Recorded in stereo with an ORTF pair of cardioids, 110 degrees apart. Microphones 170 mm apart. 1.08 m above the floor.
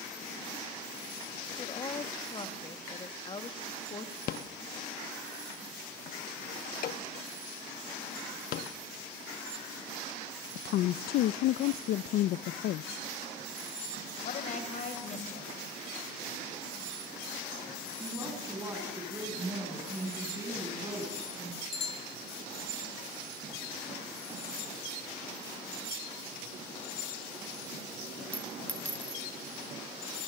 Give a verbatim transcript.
It all is process that is out of proportion. Times two can glimpse be obtained of the face. What a magpie's mission. You must watch the great men whom you dearly wrote.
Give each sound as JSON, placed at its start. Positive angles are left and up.
{"t": 1.6, "sound": "a woman speaking", "azimuth_deg": 30, "distance_m": 2.0}
{"t": 4.3, "sound": "a rattle", "azimuth_deg": 60, "distance_m": 1.0}
{"t": 10.6, "sound": "a woman speaking", "azimuth_deg": 70, "distance_m": 0.6}
{"t": 14.2, "sound": "a woman speaking", "azimuth_deg": 50, "distance_m": 5.0}
{"t": 18.0, "sound": "a woman speaking", "azimuth_deg": -15, "distance_m": 8.5}
{"t": 21.7, "sound": "a bicycle bell", "azimuth_deg": 30, "distance_m": 3.5}
{"t": 28.3, "sound": "a clink", "azimuth_deg": 10, "distance_m": 2.5}